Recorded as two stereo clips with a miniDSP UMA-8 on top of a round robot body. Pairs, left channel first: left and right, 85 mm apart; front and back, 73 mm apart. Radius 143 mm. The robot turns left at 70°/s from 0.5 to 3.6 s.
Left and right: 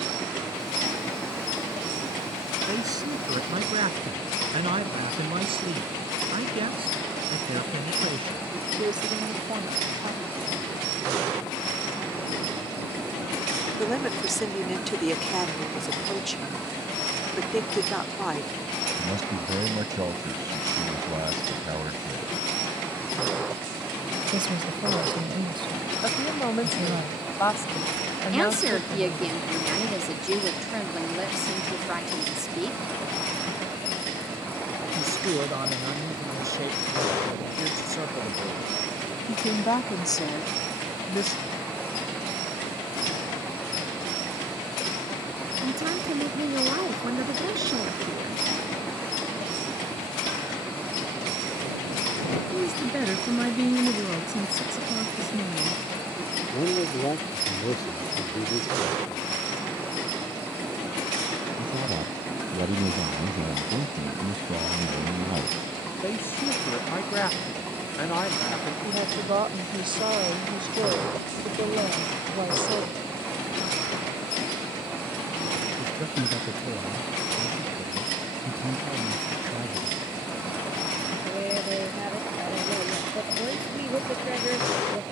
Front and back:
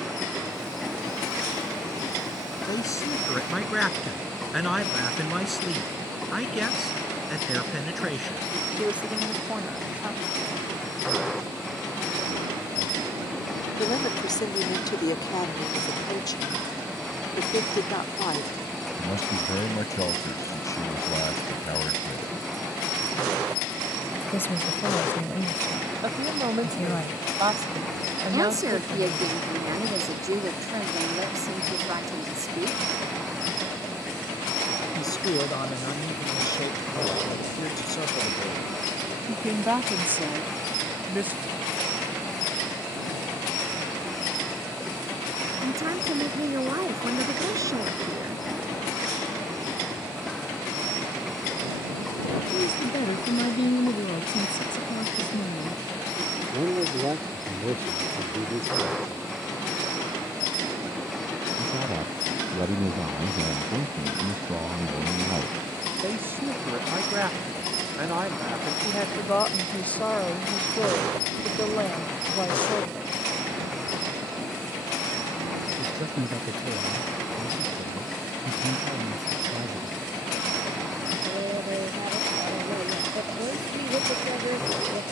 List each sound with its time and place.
2.7 s a man speaking: 25° right; by 8.4 s 90° right
8.7 s a woman speaking: 110° right
13.8 s a woman speaking: straight ahead
19.0 s a man speaking: 45° right
24.3 s a woman speaking: 60° right
26.0 s a woman speaking: 150° left
28.3 s a woman speaking: 175° right
35.0 s a man speaking: 35° right
39.3 s a woman speaking: 120° left
45.6 s a woman speaking: 135° right
52.5 s a woman speaking: 5° right
56.5 s a man speaking: 130° left
61.6 s a man speaking: 120° right
66.0 s a man speaking: 140° left
68.8 s a woman speaking: 70° right
75.8 s a man speaking: 155° right
81.3 s a woman speaking: 160° right